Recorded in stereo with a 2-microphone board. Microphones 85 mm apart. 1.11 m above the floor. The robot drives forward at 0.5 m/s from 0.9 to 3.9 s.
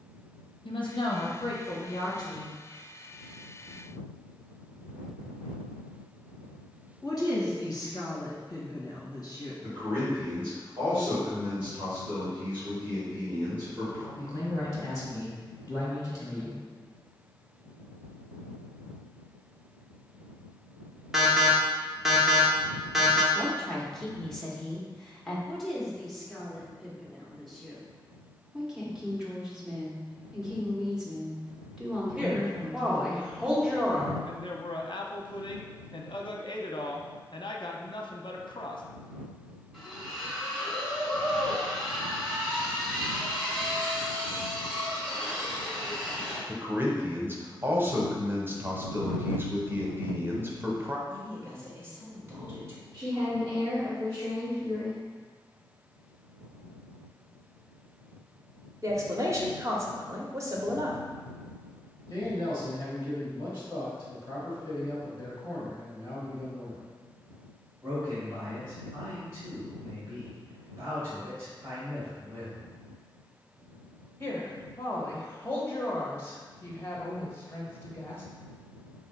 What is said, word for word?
You must know how grateful we are to you. What is the Scarlet Pimpernel, monsieur? The Corinthians also commenced hostilities with the Athenians for... You claim the right to ask me. Do I need to tell you? Don't try to keep me, said he. And what is the Scarlet Pimpernel, monsieur? Why can't King George's men and King Louis's men do on their own front? Molly, hold your arm. If there were a apple pudding and Ugug ate it all, and I got nothing but a crust. The Corinthians also commenced hostilities with the Athenians for... Lady Augusta is so indulgent. She had an air of returning fury. The explanation, consequently, was simple enough. King and Nelson, having given much thought to the proper fitting up of their corner, have now begun work. Broken by it, I too may be. Bow to it, I never will. Here, Molly, hold your arms. You have only strength to gasp.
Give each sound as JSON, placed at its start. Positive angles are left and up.
{"t": 0.7, "sound": "a woman speaking", "side_deg": 75, "distance_m": 0.7}
{"t": 7.0, "sound": "a woman speaking", "side_deg": 45, "distance_m": 1.1}
{"t": 9.6, "sound": "a man speaking", "side_deg": -20, "distance_m": 1.6}
{"t": 14.2, "sound": "a man speaking", "side_deg": 35, "distance_m": 1.7}
{"t": 21.1, "sound": "an alarm", "side_deg": -5, "distance_m": 0.7}
{"t": 23.3, "sound": "a woman speaking", "side_deg": 5, "distance_m": 0.9}
{"t": 25.5, "sound": "a woman speaking", "side_deg": 0, "distance_m": 1.0}
{"t": 28.5, "sound": "a woman speaking", "side_deg": -5, "distance_m": 1.0}
{"t": 32.2, "sound": "a woman speaking", "side_deg": -10, "distance_m": 1.2}
{"t": 34.2, "sound": "a man speaking", "side_deg": 65, "distance_m": 0.5}
{"t": 39.7, "sound": "a splash", "side_deg": -10, "distance_m": 1.8}
{"t": 46.5, "sound": "a man speaking", "side_deg": -25, "distance_m": 0.6}
{"t": 51.1, "sound": "a woman speaking", "side_deg": -30, "distance_m": 1.3}
{"t": 52.9, "sound": "a woman speaking", "side_deg": -40, "distance_m": 1.8}
{"t": 58.8, "sound": "a woman speaking", "side_deg": -35, "distance_m": 0.7}
{"t": 62.1, "sound": "a man speaking", "side_deg": 35, "distance_m": 1.7}
{"t": 67.8, "sound": "a man speaking", "side_deg": -35, "distance_m": 1.3}
{"t": 74.2, "sound": "a woman speaking", "side_deg": 30, "distance_m": 1.0}